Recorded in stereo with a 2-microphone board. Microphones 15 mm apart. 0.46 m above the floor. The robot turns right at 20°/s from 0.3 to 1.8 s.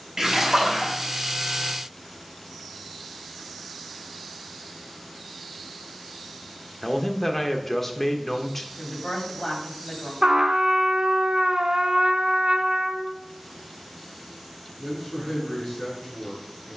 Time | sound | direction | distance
0.2 | a splash | 40° right (ahead or behind) | 3 m
6.8 | a man speaking | 20° left (ahead or behind) | 0.9 m
8.8 | a woman speaking | 55° left (ahead or behind) | 3 m
10.2 | a trumpet | 65° right (ahead or behind) | 0.7 m
14.8 | a man speaking | 45° left (ahead or behind) | 4 m